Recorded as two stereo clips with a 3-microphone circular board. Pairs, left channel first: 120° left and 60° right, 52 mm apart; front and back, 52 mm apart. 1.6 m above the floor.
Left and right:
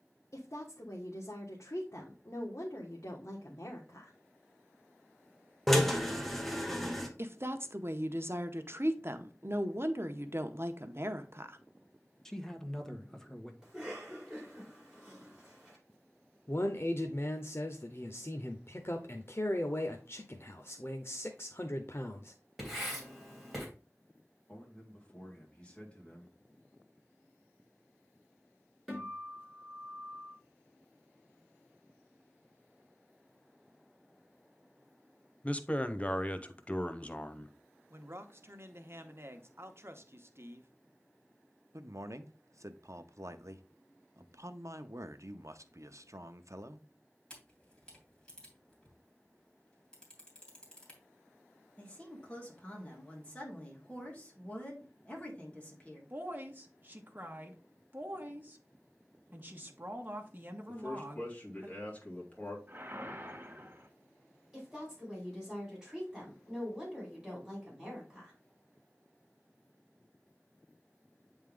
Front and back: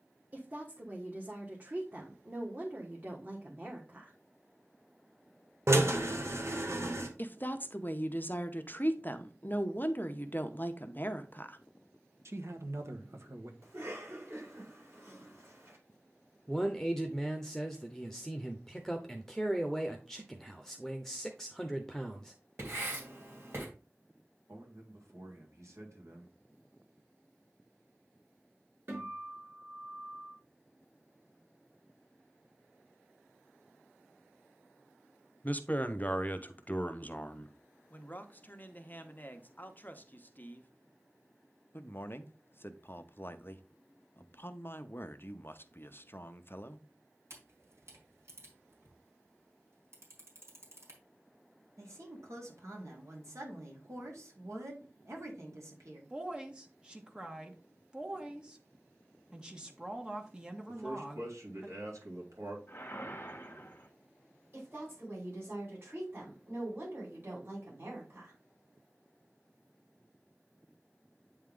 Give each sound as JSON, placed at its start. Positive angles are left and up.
{"t": 0.3, "sound": "a woman speaking", "azimuth_deg": 130, "distance_m": 1.2}
{"t": 5.7, "sound": "a drill", "azimuth_deg": -155, "distance_m": 1.1}
{"t": 7.2, "sound": "a woman speaking", "azimuth_deg": -40, "distance_m": 0.7}
{"t": 12.2, "sound": "a man speaking", "azimuth_deg": -160, "distance_m": 1.1}
{"t": 13.6, "sound": "a cough", "azimuth_deg": -140, "distance_m": 5.0}
{"t": 16.5, "sound": "a man speaking", "azimuth_deg": 85, "distance_m": 0.6}
{"t": 22.6, "sound": "writing", "azimuth_deg": -150, "distance_m": 2.5}
{"t": 24.5, "sound": "a man speaking", "azimuth_deg": -170, "distance_m": 2.0}
{"t": 28.9, "sound": "a guitar", "azimuth_deg": -145, "distance_m": 4.5}
{"t": 35.4, "sound": "a man speaking", "azimuth_deg": 55, "distance_m": 0.7}
{"t": 37.9, "sound": "a man speaking", "azimuth_deg": -45, "distance_m": 0.8}
{"t": 41.7, "sound": "a man speaking", "azimuth_deg": -45, "distance_m": 0.6}
{"t": 47.3, "sound": "a camera shutter", "azimuth_deg": -170, "distance_m": 2.5}
{"t": 51.8, "sound": "a woman speaking", "azimuth_deg": -175, "distance_m": 2.5}
{"t": 56.1, "sound": "a woman speaking", "azimuth_deg": -110, "distance_m": 1.1}
{"t": 60.7, "sound": "a man speaking", "azimuth_deg": 180, "distance_m": 2.5}
{"t": 62.7, "sound": "a whoosh", "azimuth_deg": -25, "distance_m": 1.3}
{"t": 64.5, "sound": "a woman speaking", "azimuth_deg": -140, "distance_m": 5.0}